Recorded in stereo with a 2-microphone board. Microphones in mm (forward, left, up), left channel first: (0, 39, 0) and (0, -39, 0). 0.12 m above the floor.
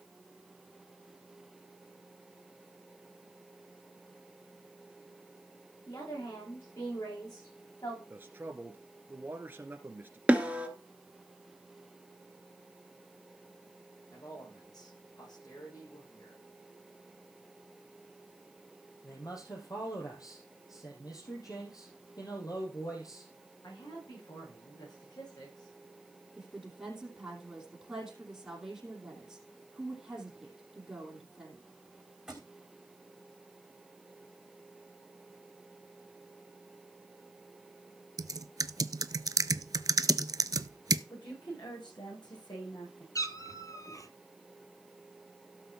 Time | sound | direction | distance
5.9 | a woman speaking | 55° left (ahead or behind) | 10 m
8.1 | a man speaking | 25° right (ahead or behind) | 1.5 m
10.3 | a snare drum | 15° right (ahead or behind) | 2 m
14.1 | a man speaking | 55° left (ahead or behind) | 6.5 m
19.0 | a man speaking | 55° left (ahead or behind) | 3.5 m
23.6 | a man speaking | 60° left (ahead or behind) | 7 m
26.4 | a woman speaking | 5° right (ahead or behind) | 5 m
32.3 | a thud | 10° right (ahead or behind) | 5 m
38.2 | typing on a keyboard | 55° right (ahead or behind) | 0.6 m
41.1 | a woman speaking | 65° left (ahead or behind) | 8 m
43.1 | a cat meowing | 45° left (ahead or behind) | 1.0 m